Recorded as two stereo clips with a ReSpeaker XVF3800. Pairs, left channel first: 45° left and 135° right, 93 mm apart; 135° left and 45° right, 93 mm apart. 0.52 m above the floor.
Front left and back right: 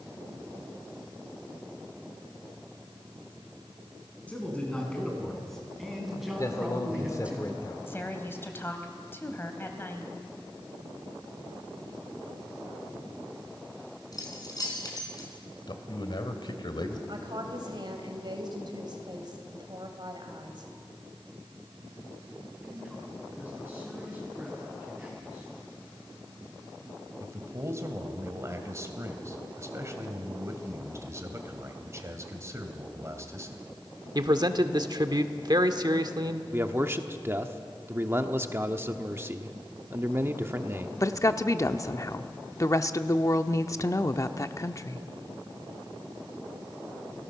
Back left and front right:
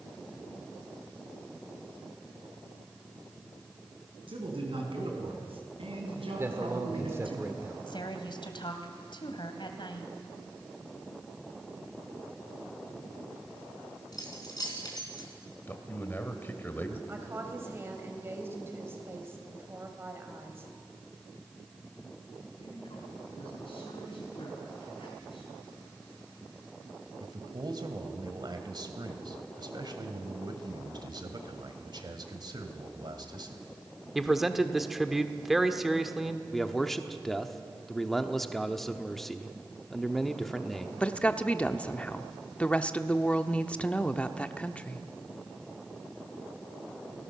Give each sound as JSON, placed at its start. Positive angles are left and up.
{"t": 4.3, "sound": "a man speaking", "azimuth_deg": -30, "distance_m": 5.5}
{"t": 6.4, "sound": "a man speaking", "azimuth_deg": 10, "distance_m": 1.5}
{"t": 7.9, "sound": "a woman speaking", "azimuth_deg": 110, "distance_m": 2.5}
{"t": 14.1, "sound": "keys jangling", "azimuth_deg": 90, "distance_m": 4.5}
{"t": 15.7, "sound": "a man speaking", "azimuth_deg": 70, "distance_m": 2.0}
{"t": 17.1, "sound": "a woman speaking", "azimuth_deg": -105, "distance_m": 3.0}
{"t": 22.6, "sound": "a man speaking", "azimuth_deg": 135, "distance_m": 5.0}
{"t": 27.2, "sound": "a man speaking", "azimuth_deg": -80, "distance_m": 2.0}
{"t": 34.1, "sound": "a man speaking", "azimuth_deg": -130, "distance_m": 1.1}
{"t": 36.5, "sound": "a man speaking", "azimuth_deg": -140, "distance_m": 1.0}
{"t": 41.0, "sound": "a woman speaking", "azimuth_deg": 65, "distance_m": 0.8}